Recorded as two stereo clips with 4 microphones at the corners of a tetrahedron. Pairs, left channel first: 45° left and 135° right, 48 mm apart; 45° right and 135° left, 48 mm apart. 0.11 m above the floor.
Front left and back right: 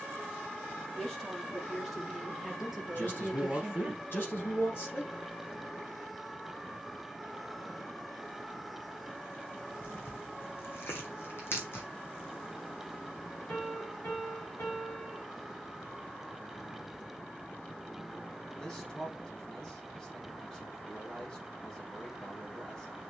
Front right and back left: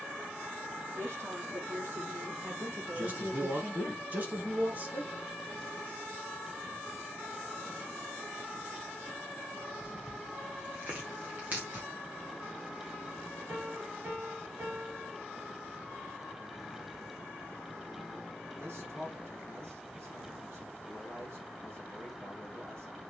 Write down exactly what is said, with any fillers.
Ishtar appears to be identical just as we want food, just as we want sleep. This top defense is something realized as a very valuable asset.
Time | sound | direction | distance
0.9 | a woman speaking | 115° left | 2.5 m
3.0 | a man speaking | 85° left | 5 m
9.8 | tearing paper | 75° left | 1.8 m
13.5 | a piano | 85° left | 5 m
18.6 | a man speaking | 115° left | 5 m